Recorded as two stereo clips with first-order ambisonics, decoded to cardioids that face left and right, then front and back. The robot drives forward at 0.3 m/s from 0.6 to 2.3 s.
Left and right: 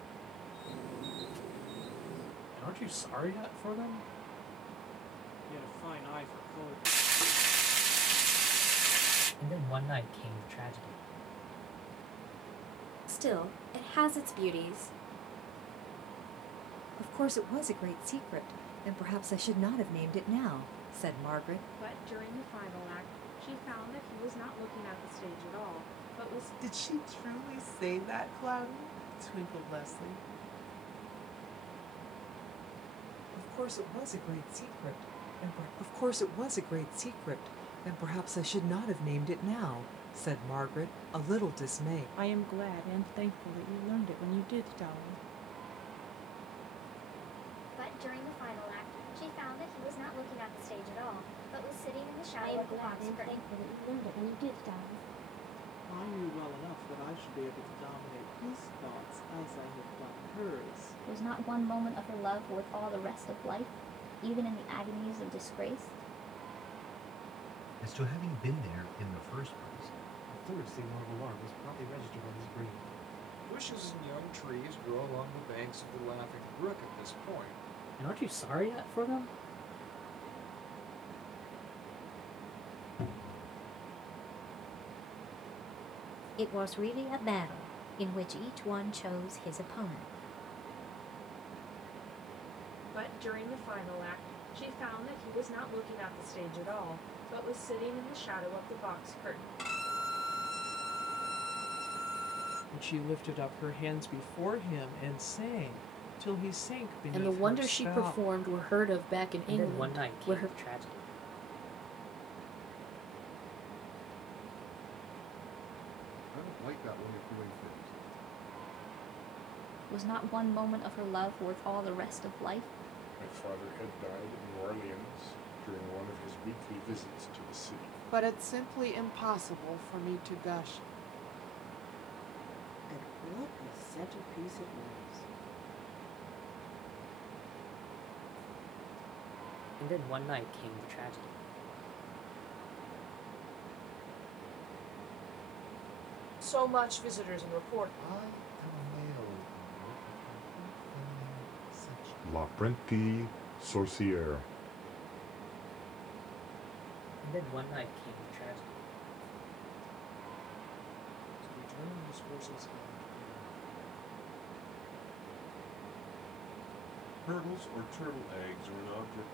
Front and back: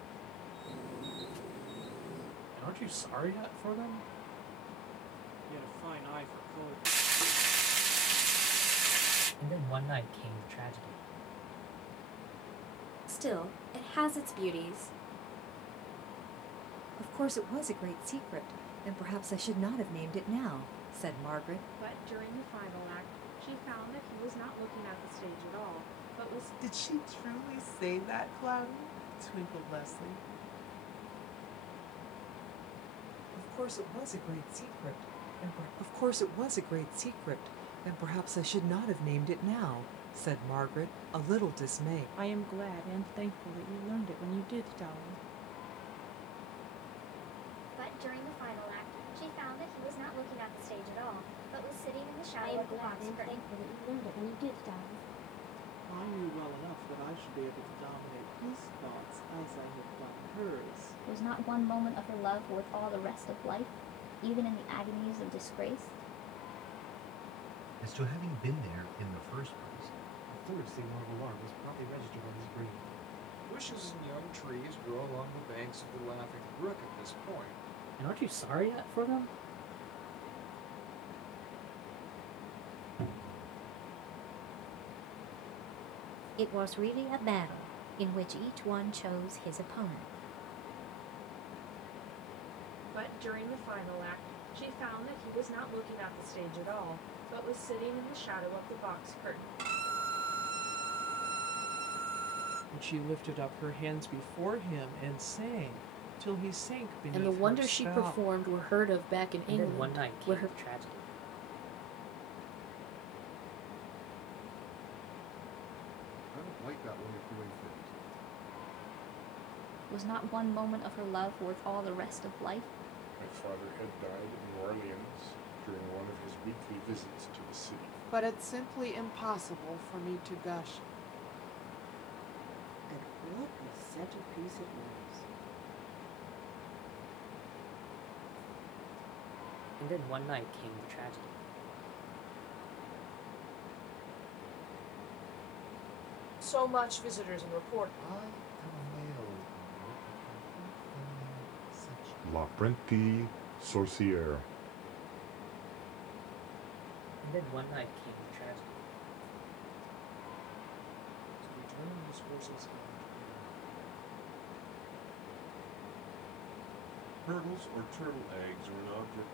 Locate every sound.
2.6 s a man speaking: 175° left, 2.0 m
5.5 s a man speaking: 160° left, 2.5 m
6.8 s frying: 135° right, 1.1 m
9.4 s a man speaking: straight behind, 3 m
13.1 s a woman speaking: 100° right, 1.2 m
17.0 s a woman speaking: 115° right, 0.8 m
21.8 s a woman speaking: 160° left, 2 m
26.6 s a woman speaking: 25° right, 1.1 m
33.3 s a woman speaking: 60° right, 1.8 m
35.8 s a woman speaking: 175° right, 0.7 m
42.2 s a woman speaking: 110° right, 0.6 m
47.8 s a woman speaking: straight behind, 2 m
52.4 s a woman speaking: 50° right, 0.7 m
55.9 s a woman speaking: 155° left, 2 m
61.1 s a woman speaking: 5° right, 0.5 m
67.8 s a man speaking: straight behind, 3 m
70.3 s a man speaking: 160° right, 1.9 m
73.5 s a man speaking: 120° right, 1.2 m
78.0 s a man speaking: 175° left, 0.5 m
83.0 s a cupboard door: 150° left, 2.5 m
86.4 s a woman speaking: 165° left, 0.8 m
92.9 s a woman speaking: 175° right, 1.6 m
99.6 s a violin: 175° left, 1.4 m
102.7 s a woman speaking: 135° left, 0.7 m
107.1 s a woman speaking: 165° right, 0.9 m
109.5 s a man speaking: 160° right, 1.0 m
116.3 s a man speaking: 90° right, 0.8 m
119.9 s a woman speaking: 135° right, 0.8 m
123.2 s a man speaking: 170° left, 1.7 m
128.1 s a woman speaking: 85° right, 0.7 m
132.9 s a woman speaking: 160° left, 2 m
139.8 s a man speaking: 140° right, 0.6 m
146.4 s a woman speaking: 45° right, 1.5 m
148.0 s a man speaking: 85° right, 1.3 m
152.2 s a man speaking: 170° left, 0.6 m
157.2 s a man speaking: 170° left, 1.3 m
161.4 s a man speaking: 165° left, 1.7 m
167.3 s a man speaking: 165° left, 1.7 m